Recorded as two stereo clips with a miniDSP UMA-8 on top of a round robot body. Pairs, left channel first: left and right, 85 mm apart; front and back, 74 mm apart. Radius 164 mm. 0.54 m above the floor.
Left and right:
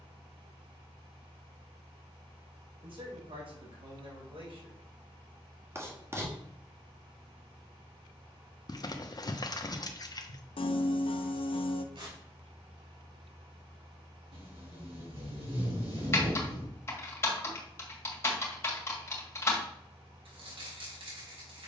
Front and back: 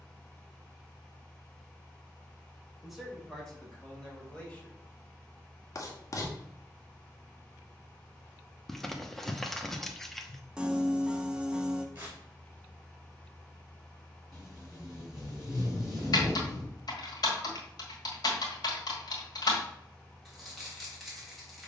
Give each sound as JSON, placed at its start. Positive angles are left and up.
{"t": 2.8, "sound": "a man speaking", "azimuth_deg": -95, "distance_m": 2.5}
{"t": 5.8, "sound": "writing", "azimuth_deg": -35, "distance_m": 1.8}
{"t": 8.7, "sound": "crumpling", "azimuth_deg": 85, "distance_m": 1.0}
{"t": 10.6, "sound": "a piano", "azimuth_deg": 100, "distance_m": 0.6}
{"t": 11.9, "sound": "tearing paper", "azimuth_deg": -115, "distance_m": 2.5}
{"t": 14.3, "sound": "tape being pulled", "azimuth_deg": -95, "distance_m": 4.0}
{"t": 16.1, "sound": "typing on a keyboard", "azimuth_deg": 30, "distance_m": 1.8}
{"t": 20.2, "sound": "crumpling", "azimuth_deg": -90, "distance_m": 3.0}